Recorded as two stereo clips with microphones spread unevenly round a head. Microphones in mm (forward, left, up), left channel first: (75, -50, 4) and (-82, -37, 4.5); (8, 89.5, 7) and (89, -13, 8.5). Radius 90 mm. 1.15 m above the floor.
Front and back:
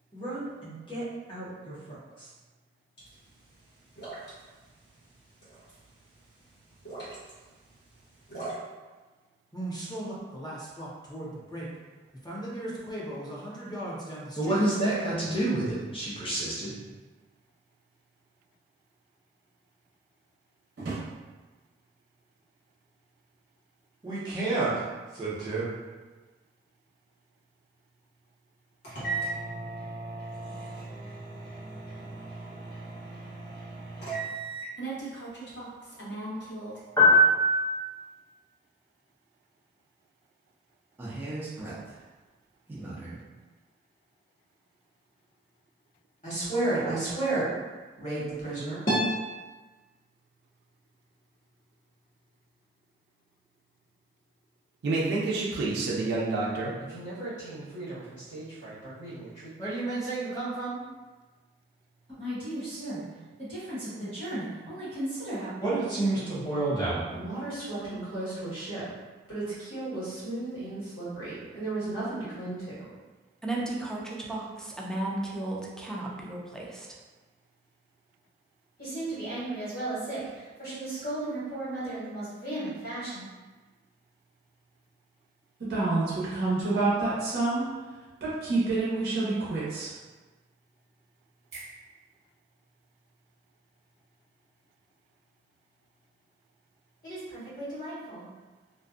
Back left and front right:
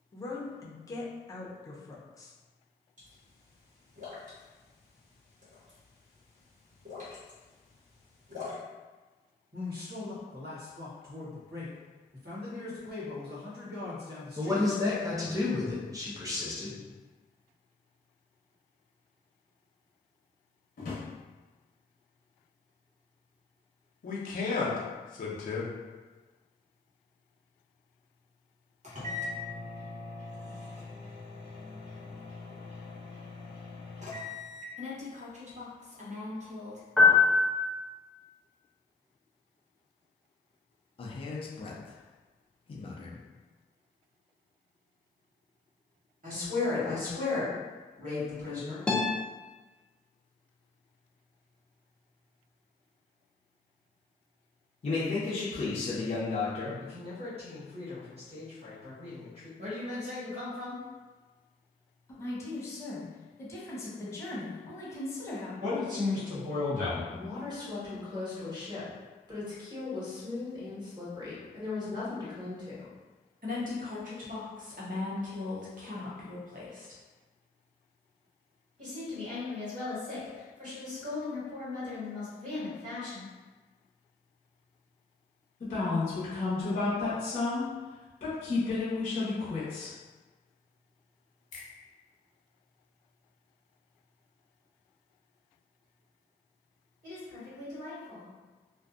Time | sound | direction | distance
0.1 | a woman speaking | 60° left | 0.7 m
3.0 | a pop | 25° right | 1.2 m
9.5 | a man speaking | 70° right | 0.8 m
14.4 | a man speaking | 15° right | 0.6 m
20.8 | a drawer | 150° left | 0.8 m
24.0 | a man speaking | 105° left | 0.6 m
28.8 | a microwave | 20° right | 0.7 m
34.8 | a woman speaking | 15° right | 0.9 m
37.0 | a piano | 30° left | 0.6 m
41.0 | a man speaking | 100° left | 0.5 m
46.2 | a woman speaking | 45° right | 1.5 m
48.9 | a guitar | 45° left | 0.5 m
54.8 | a man speaking | 175° left | 0.5 m
56.8 | a man speaking | 10° right | 1.2 m
59.6 | a man speaking | 70° right | 0.6 m
62.1 | a woman speaking | 60° left | 1.0 m
65.6 | a man speaking | 65° right | 1.1 m
67.1 | a woman speaking | 5° left | 1.3 m
73.4 | a woman speaking | 90° right | 0.5 m
78.8 | a woman speaking | 35° right | 1.3 m
85.6 | a woman speaking | 165° left | 0.7 m
91.5 | a finger snap | 120° left | 1.1 m
97.0 | a woman speaking | 40° right | 1.3 m